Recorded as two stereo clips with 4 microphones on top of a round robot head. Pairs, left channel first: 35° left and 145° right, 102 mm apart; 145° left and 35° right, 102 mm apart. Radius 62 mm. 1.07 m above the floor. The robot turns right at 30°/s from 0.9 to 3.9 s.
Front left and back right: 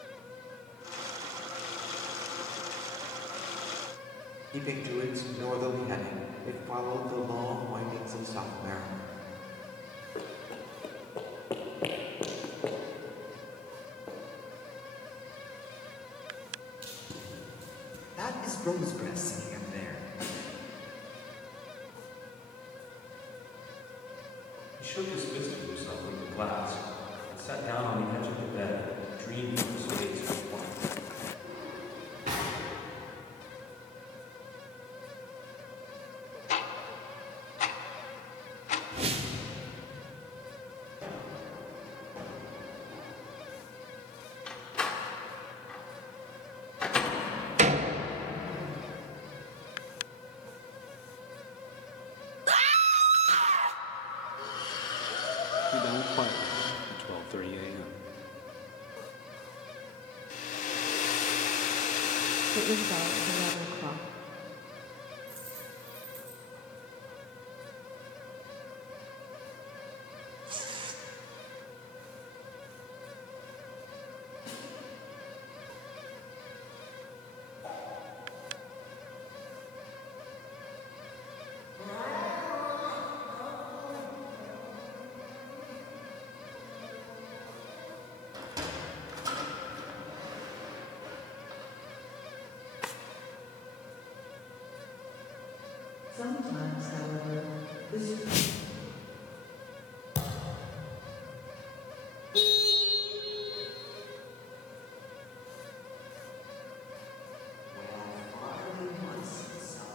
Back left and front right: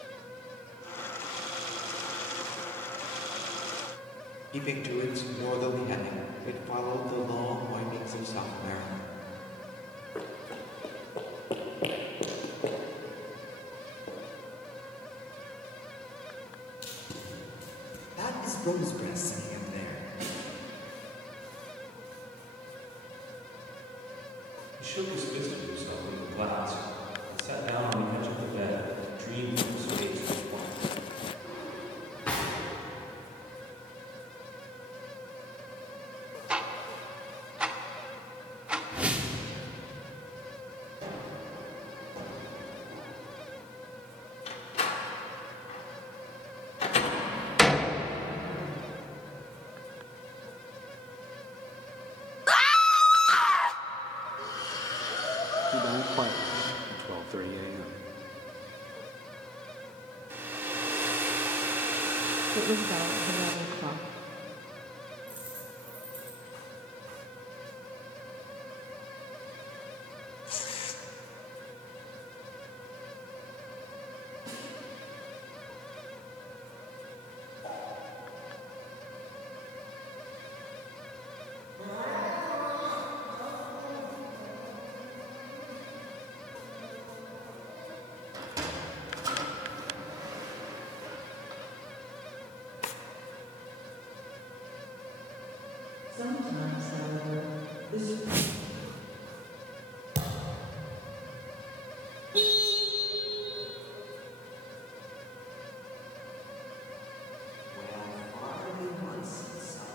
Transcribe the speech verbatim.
Keeping to its northerly heading, it followed the long windings of South Maryland. That is Rosegrass sitting up there. He shook his fist at himself in the glass and sat down on the edge of the bed, dreaming of the states of one. Quiet at twelve thirty a.m. It was about eleven o'clock. Sometimes, however, this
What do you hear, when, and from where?
4.5 s a man speaking: 155° left, 3 m
10.2 s running footsteps: 70° left, 2.5 m; by 14.2 s 130° left, 4.5 m
16.8 s tape being pulled: straight behind, 6.5 m
18.2 s a man speaking: 115° left, 3.5 m
20.2 s a snare drum: 30° right, 5.5 m
24.8 s a man speaking: 35° right, 6 m
29.6 s a rattle: 105° left, 0.5 m
31.4 s a drawer: 140° right, 8 m
36.5 s ticking: 45° left, 1.2 m
38.9 s a whoosh: 115° right, 1.6 m
41.0 s a gunshot: 70° right, 10 m
44.5 s a door slam: 120° left, 2 m
47.6 s a door slam: 130° right, 0.9 m
52.5 s a scream: 135° right, 0.5 m
54.4 s a splash: 85° left, 1.7 m
55.7 s a man speaking: 15° left, 1.4 m
60.3 s a hair dryer: 35° left, 1.2 m
62.5 s a woman speaking: 85° right, 0.9 m
65.3 s a dropped coin: 110° right, 7 m
70.5 s tearing paper: 175° left, 1.3 m
74.5 s a snare drum: 20° left, 8.5 m
77.6 s a whoosh: 105° left, 8.5 m
81.8 s crying: 35° right, 7.5 m
88.3 s a sliding door: 90° right, 2.5 m
92.8 s a drawer: 135° left, 1.0 m
96.1 s a woman speaking: 35° right, 4 m
98.3 s a whoosh: 35° left, 0.6 m
100.2 s a thud: 25° right, 4.5 m
102.3 s a car horn: 35° left, 7 m
107.6 s a man speaking: 90° left, 9 m